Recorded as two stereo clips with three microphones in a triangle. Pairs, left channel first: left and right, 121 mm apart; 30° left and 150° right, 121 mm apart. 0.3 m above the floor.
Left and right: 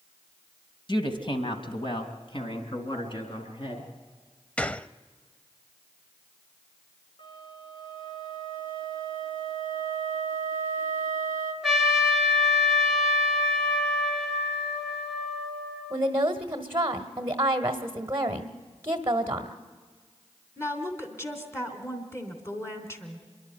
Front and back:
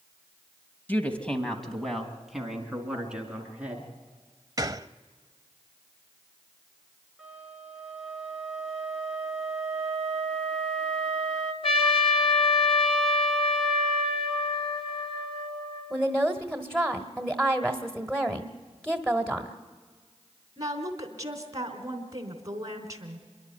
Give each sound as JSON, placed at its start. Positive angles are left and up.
{"t": 0.9, "sound": "a woman speaking", "azimuth_deg": 100, "distance_m": 2.0}
{"t": 4.6, "sound": "a gunshot", "azimuth_deg": 165, "distance_m": 0.5}
{"t": 7.2, "sound": "a flute", "azimuth_deg": 125, "distance_m": 3.5}
{"t": 11.6, "sound": "a trumpet", "azimuth_deg": 0, "distance_m": 3.5}
{"t": 15.9, "sound": "a woman speaking", "azimuth_deg": -50, "distance_m": 1.5}
{"t": 20.6, "sound": "a woman speaking", "azimuth_deg": 155, "distance_m": 3.0}